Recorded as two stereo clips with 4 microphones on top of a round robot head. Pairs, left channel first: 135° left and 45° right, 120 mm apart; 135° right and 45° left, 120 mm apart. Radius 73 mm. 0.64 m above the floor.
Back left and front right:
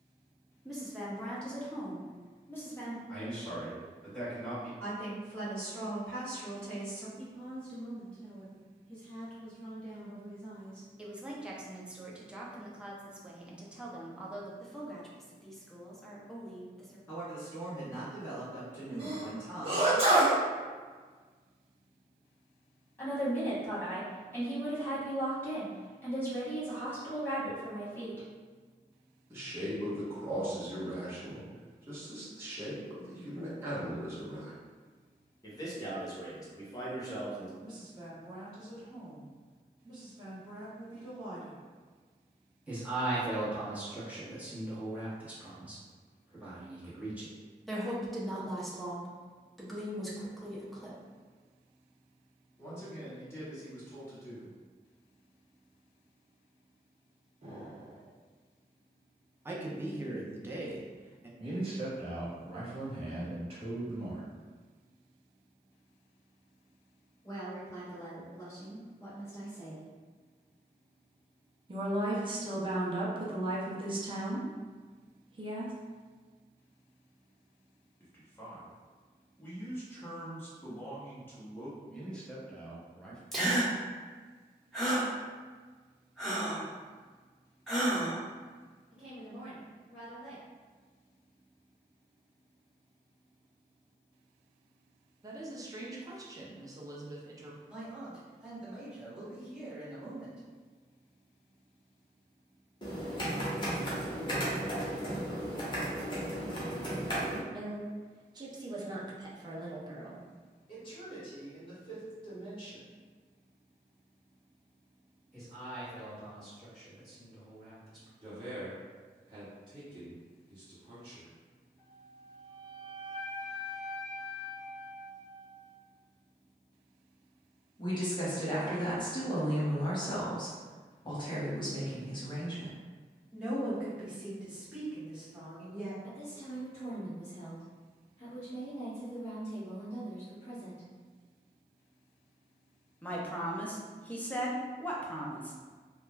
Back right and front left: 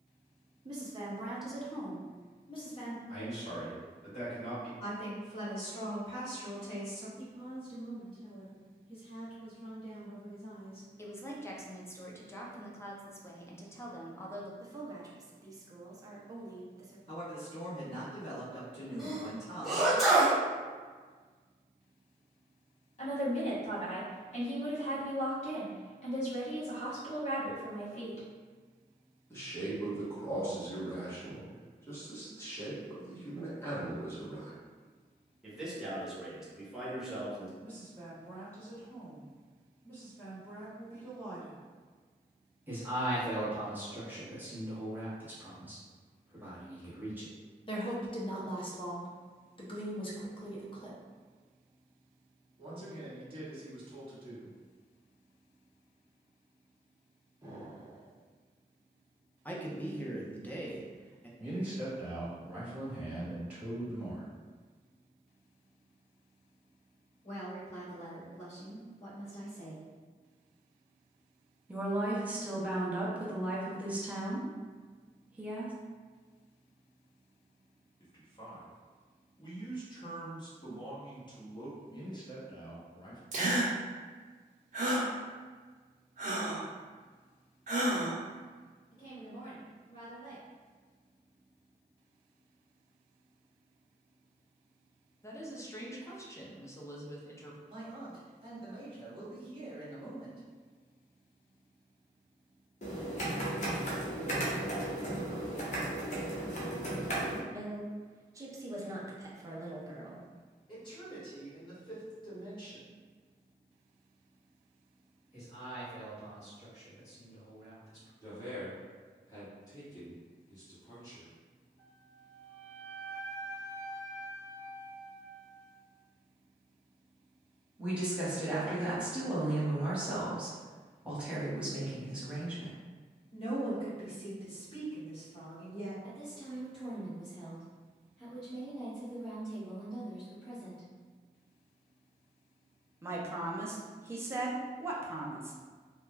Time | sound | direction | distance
0.7 | a woman speaking | 40° left | 0.8 m
3.1 | a man speaking | 145° right | 1.9 m
4.8 | a woman speaking | 145° right | 1.8 m
7.2 | a woman speaking | 150° right | 1.4 m
11.0 | a woman speaking | 115° right | 0.5 m
14.6 | a woman speaking | 50° left | 0.6 m
17.1 | a man speaking | 170° right | 1.6 m
19.0 | a sneeze | 45° right | 1.3 m
23.0 | a woman speaking | 155° right | 1.3 m
29.3 | a man speaking | 90° right | 0.9 m
35.4 | a man speaking | 130° left | 1.0 m
37.6 | a woman speaking | 70° right | 1.3 m
42.7 | a man speaking | 5° left | 1.1 m
47.7 | a woman speaking | 140° right | 0.7 m
52.6 | a man speaking | 65° left | 1.2 m
57.4 | an explosion | 20° right | 1.0 m
59.5 | a man speaking | 85° right | 0.5 m
61.4 | a man speaking | 30° right | 1.6 m
67.2 | a woman speaking | 160° right | 1.6 m
71.7 | a woman speaking | 30° right | 0.7 m
78.0 | a man speaking | 160° right | 0.9 m
81.9 | a man speaking | 150° right | 0.8 m
83.3 | a gasp | 45° left | 0.9 m
88.9 | a woman speaking | 130° right | 1.1 m
95.2 | a woman speaking | 85° right | 0.6 m
97.7 | a man speaking | 35° left | 1.3 m
102.8 | typing on a keyboard | 170° right | 0.5 m
107.5 | a woman speaking | 10° right | 0.7 m
110.7 | a woman speaking | 175° left | 1.5 m
115.3 | a man speaking | 135° right | 1.7 m
118.2 | a man speaking | 90° right | 1.4 m
121.8 | a flute | 155° right | 1.4 m
127.8 | a woman speaking | 120° left | 1.2 m
133.3 | a woman speaking | 125° right | 1.3 m
136.0 | a woman speaking | 150° left | 1.2 m
143.0 | a woman speaking | 80° left | 0.5 m